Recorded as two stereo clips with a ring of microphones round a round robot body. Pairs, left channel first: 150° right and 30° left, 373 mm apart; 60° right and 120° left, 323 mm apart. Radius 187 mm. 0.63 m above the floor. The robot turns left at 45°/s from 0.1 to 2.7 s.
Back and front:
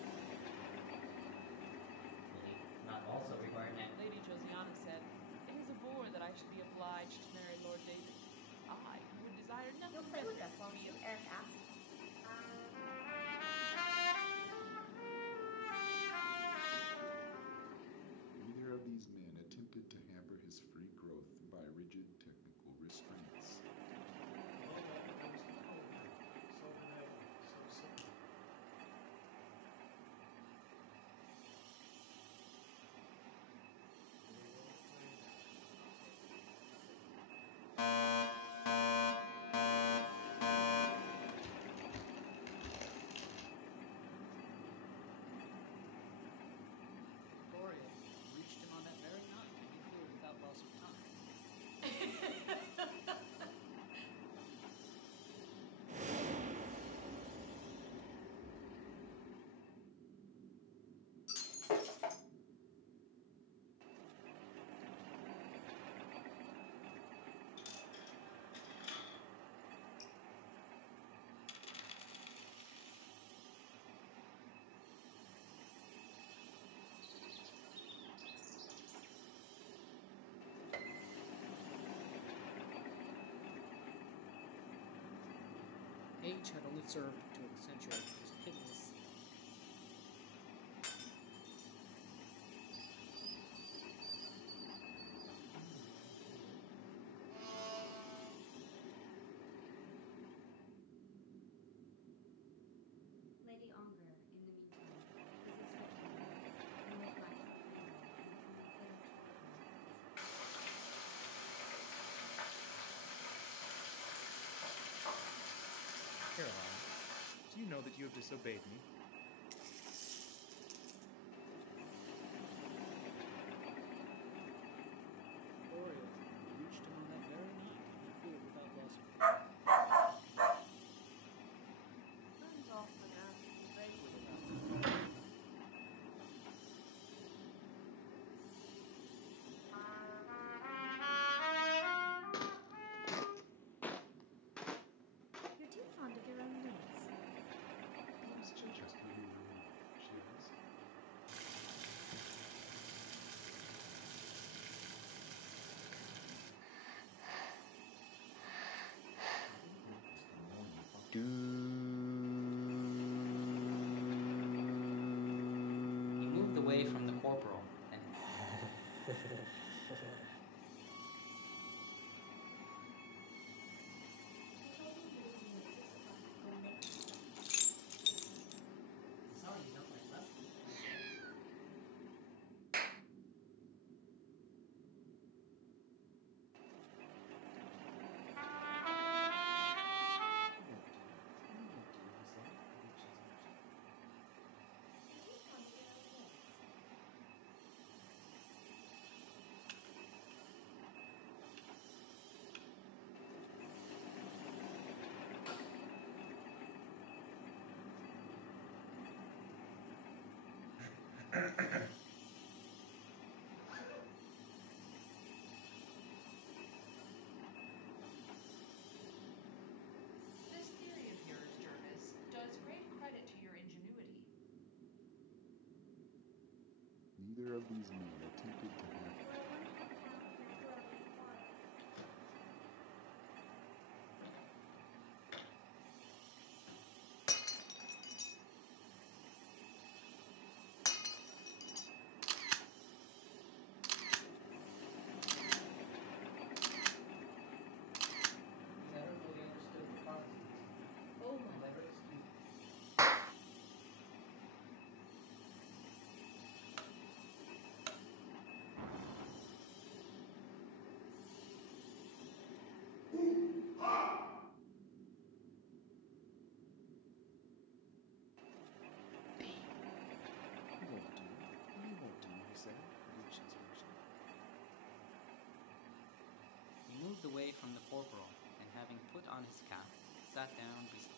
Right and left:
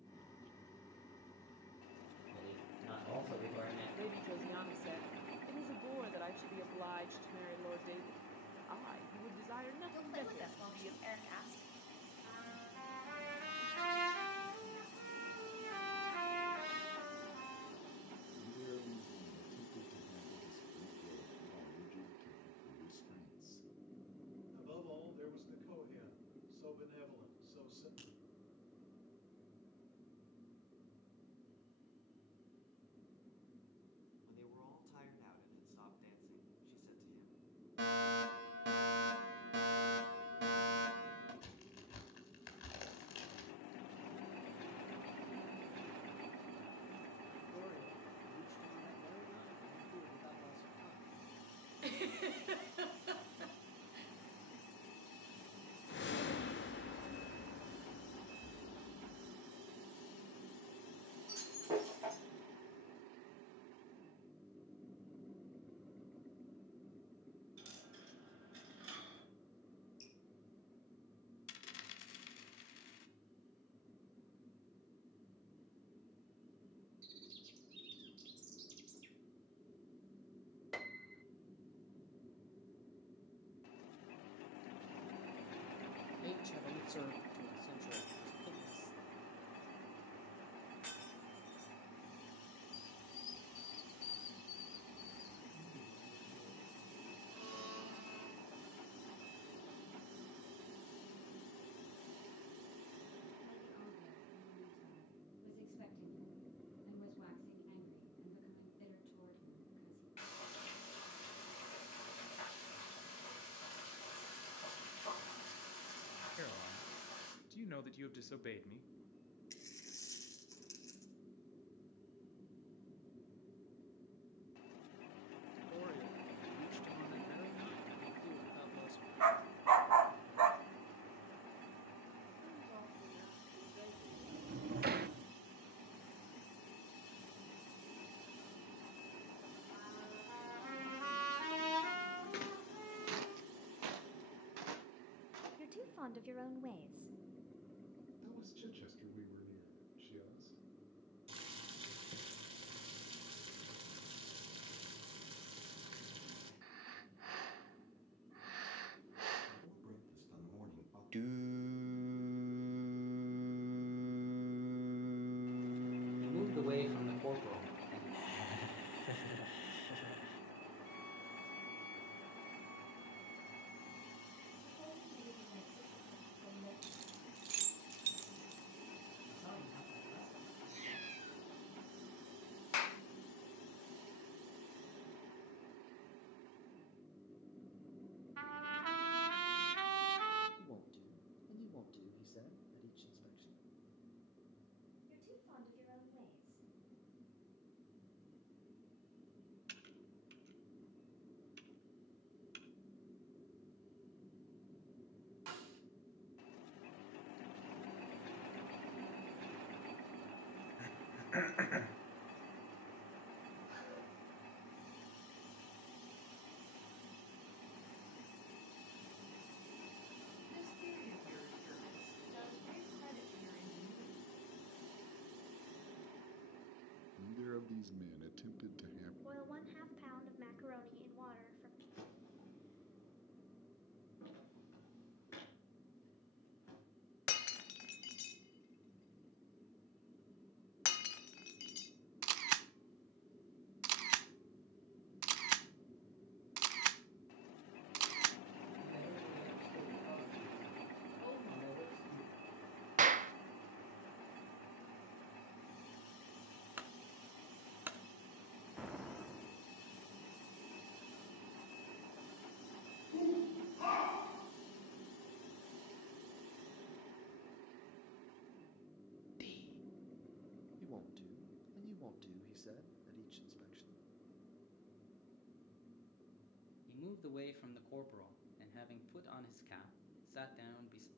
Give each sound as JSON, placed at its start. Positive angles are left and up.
{"t": 2.3, "sound": "a man speaking", "azimuth_deg": -135, "distance_m": 6.0}
{"t": 4.0, "sound": "a woman speaking", "azimuth_deg": 40, "distance_m": 0.9}
{"t": 9.9, "sound": "a woman speaking", "azimuth_deg": -65, "distance_m": 3.0}
{"t": 12.2, "sound": "a trumpet", "azimuth_deg": -175, "distance_m": 3.0}
{"t": 18.4, "sound": "a man speaking", "azimuth_deg": -120, "distance_m": 1.6}
{"t": 24.5, "sound": "a man speaking", "azimuth_deg": -165, "distance_m": 7.5}
{"t": 28.0, "sound": "a finger snap", "azimuth_deg": -165, "distance_m": 5.0}
{"t": 34.3, "sound": "a man speaking", "azimuth_deg": -35, "distance_m": 1.9}
{"t": 37.8, "sound": "a fire alarm", "azimuth_deg": 180, "distance_m": 3.5}
{"t": 41.4, "sound": "a crack", "azimuth_deg": -75, "distance_m": 3.5}
{"t": 47.5, "sound": "a man speaking", "azimuth_deg": -140, "distance_m": 1.4}
{"t": 51.8, "sound": "a giggle", "azimuth_deg": 60, "distance_m": 2.5}
{"t": 55.9, "sound": "a whoosh", "azimuth_deg": -30, "distance_m": 0.8}
{"t": 61.3, "sound": "breaking glass", "azimuth_deg": -155, "distance_m": 6.5}
{"t": 67.6, "sound": "a dropped coin", "azimuth_deg": 180, "distance_m": 4.5}
{"t": 70.0, "sound": "dripping", "azimuth_deg": -120, "distance_m": 5.5}
{"t": 71.5, "sound": "a dropped coin", "azimuth_deg": -75, "distance_m": 1.4}
{"t": 77.0, "sound": "a bird", "azimuth_deg": 90, "distance_m": 3.0}
{"t": 80.7, "sound": "a piano", "azimuth_deg": 30, "distance_m": 1.0}
{"t": 86.2, "sound": "a man speaking", "azimuth_deg": -125, "distance_m": 1.0}
{"t": 87.9, "sound": "breaking glass", "azimuth_deg": -145, "distance_m": 6.5}
{"t": 92.7, "sound": "a squeak", "azimuth_deg": -40, "distance_m": 1.3}
{"t": 95.5, "sound": "a man speaking", "azimuth_deg": -155, "distance_m": 7.0}
{"t": 97.3, "sound": "a blender", "azimuth_deg": 75, "distance_m": 3.5}
{"t": 103.4, "sound": "a woman speaking", "azimuth_deg": -135, "distance_m": 7.0}
{"t": 110.2, "sound": "frying", "azimuth_deg": -135, "distance_m": 6.0}
{"t": 116.3, "sound": "a man speaking", "azimuth_deg": -100, "distance_m": 0.8}
{"t": 119.5, "sound": "a dropped coin", "azimuth_deg": 20, "distance_m": 2.5}
{"t": 125.7, "sound": "a man speaking", "azimuth_deg": -30, "distance_m": 0.7}
{"t": 129.2, "sound": "a dog barking", "azimuth_deg": 85, "distance_m": 1.6}
{"t": 132.4, "sound": "a woman speaking", "azimuth_deg": -170, "distance_m": 1.3}
{"t": 133.9, "sound": "a sliding door", "azimuth_deg": 70, "distance_m": 0.8}
{"t": 139.7, "sound": "a trumpet", "azimuth_deg": -160, "distance_m": 7.0}
{"t": 142.3, "sound": "footsteps", "azimuth_deg": -80, "distance_m": 0.6}
{"t": 145.6, "sound": "a woman speaking", "azimuth_deg": 35, "distance_m": 1.3}
{"t": 148.2, "sound": "a man speaking", "azimuth_deg": -170, "distance_m": 2.5}
{"t": 151.3, "sound": "boiling", "azimuth_deg": 45, "distance_m": 4.0}
{"t": 156.6, "sound": "breathing", "azimuth_deg": 70, "distance_m": 0.6}
{"t": 159.5, "sound": "a man speaking", "azimuth_deg": -155, "distance_m": 4.5}
{"t": 161.1, "sound": "singing", "azimuth_deg": 150, "distance_m": 0.8}
{"t": 166.2, "sound": "a man speaking", "azimuth_deg": -155, "distance_m": 2.0}
{"t": 168.1, "sound": "laughter", "azimuth_deg": -50, "distance_m": 1.5}
{"t": 170.8, "sound": "a violin", "azimuth_deg": -50, "distance_m": 3.5}
{"t": 174.6, "sound": "a woman speaking", "azimuth_deg": -145, "distance_m": 5.5}
{"t": 176.8, "sound": "keys jangling", "azimuth_deg": 160, "distance_m": 0.9}
{"t": 179.2, "sound": "a man speaking", "azimuth_deg": -140, "distance_m": 7.0}
{"t": 180.7, "sound": "a cat meowing", "azimuth_deg": 50, "distance_m": 1.3}
{"t": 182.7, "sound": "a clap", "azimuth_deg": -35, "distance_m": 1.0}
{"t": 188.4, "sound": "a trumpet", "azimuth_deg": 75, "distance_m": 1.6}
{"t": 190.6, "sound": "a man speaking", "azimuth_deg": 5, "distance_m": 1.5}
{"t": 195.1, "sound": "a woman speaking", "azimuth_deg": -165, "distance_m": 3.5}
{"t": 199.7, "sound": "typing on a keyboard", "azimuth_deg": 60, "distance_m": 1.6}
{"t": 205.5, "sound": "a snare drum", "azimuth_deg": 135, "distance_m": 2.5}
{"t": 210.8, "sound": "throat clearing", "azimuth_deg": 25, "distance_m": 2.5}
{"t": 213.5, "sound": "a zipper", "azimuth_deg": -170, "distance_m": 4.5}
{"t": 220.5, "sound": "a woman speaking", "azimuth_deg": -150, "distance_m": 4.5}
{"t": 227.2, "sound": "a man speaking", "azimuth_deg": 105, "distance_m": 0.7}
{"t": 229.2, "sound": "a woman speaking", "azimuth_deg": 35, "distance_m": 3.0}
{"t": 231.8, "sound": "a drawer", "azimuth_deg": -145, "distance_m": 5.5}
{"t": 237.3, "sound": "breaking glass", "azimuth_deg": -70, "distance_m": 1.4}
{"t": 242.2, "sound": "a camera shutter", "azimuth_deg": 85, "distance_m": 0.6}
{"t": 248.8, "sound": "a man speaking", "azimuth_deg": -140, "distance_m": 5.0}
{"t": 251.2, "sound": "a woman speaking", "azimuth_deg": -75, "distance_m": 2.0}
{"t": 253.0, "sound": "a clap", "azimuth_deg": 100, "distance_m": 0.6}
{"t": 256.8, "sound": "a clunk", "azimuth_deg": 35, "distance_m": 1.5}
{"t": 258.8, "sound": "an explosion", "azimuth_deg": 35, "distance_m": 1.6}
{"t": 263.1, "sound": "a shout", "azimuth_deg": -75, "distance_m": 2.5}
{"t": 269.4, "sound": "whispering", "azimuth_deg": -60, "distance_m": 0.7}
{"t": 270.8, "sound": "a man speaking", "azimuth_deg": -155, "distance_m": 0.9}
{"t": 276.9, "sound": "a man speaking", "azimuth_deg": -120, "distance_m": 0.9}